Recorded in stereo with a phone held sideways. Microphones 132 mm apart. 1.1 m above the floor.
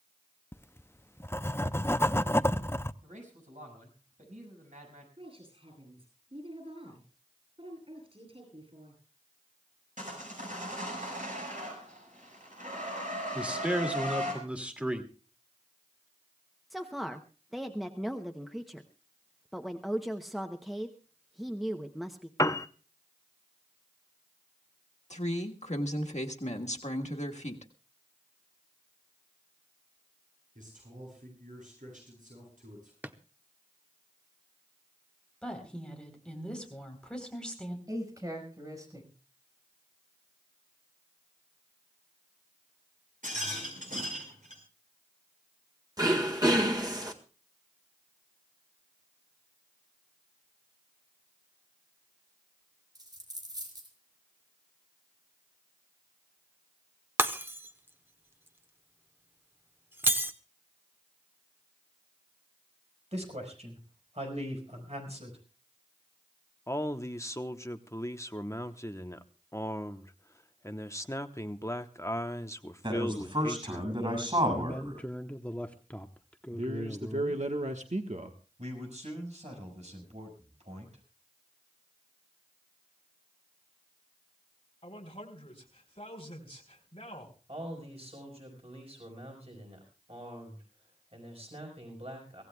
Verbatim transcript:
The race was a long one, but neither the madman... Gracious heavens, neither have I. What on earth do you take me for? The stairs went up from the street. So far, they had met no living creature. But when Ojo saw the cave, he knew it must be... Three crimson-faced men sprang to their feet. His tall figure stretched itself to its... But, he added, in this warm, prisoners stand... Eighth characteristic. This question I leave unanswered. All these soldier police were mounted and armed, and their snapping black eyes were filled with... That was the first time that I saw one. Turn to the left top to go to the Here is the very letter I speak of. We would soon settle this important point. I want hundreds, thousands, now. All these soldier police were mounted and armed, and their snapping black eyes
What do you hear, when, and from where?
0.5 s writing: 20° left (ahead or behind), 0.5 m
3.0 s a man speaking: 70° right (ahead or behind), 6.5 m
5.2 s a woman speaking: 50° right (ahead or behind), 10 m
10.0 s sawing: 80° right, 6 m
13.3 s a man speaking: 10° right (ahead or behind), 1.8 m
16.7 s a woman speaking: centre (ahead or behind), 0.8 m
22.4 s a piano: 25° left (ahead or behind), 0.7 m
25.1 s a woman speaking: 60° left (ahead or behind), 1.5 m
30.6 s a man speaking: 85° right, 9.5 m
33.0 s a drawer: 15° right (ahead or behind), 0.8 m
35.4 s a woman speaking: 5° left (ahead or behind), 4 m
37.9 s a man speaking: 25° right (ahead or behind), 5.5 m
43.2 s a rattle: 85° right, 5.5 m
46.0 s throat clearing: 30° right (ahead or behind), 1.7 m
53.0 s a dropped coin: 30° right (ahead or behind), 4.5 m
57.2 s breaking glass: 15° right (ahead or behind), 0.9 m
63.1 s a man speaking: 55° right (ahead or behind), 5 m
66.7 s a man speaking: 20° left (ahead or behind), 0.9 m
72.8 s a man speaking: 45° right (ahead or behind), 6.5 m
74.5 s a man speaking: 10° left (ahead or behind), 0.9 m
76.5 s a man speaking: 60° right (ahead or behind), 1.3 m
78.6 s a man speaking: 60° right (ahead or behind), 6 m
84.8 s a man speaking: 45° left (ahead or behind), 4 m
87.5 s a man speaking: 50° right (ahead or behind), 5 m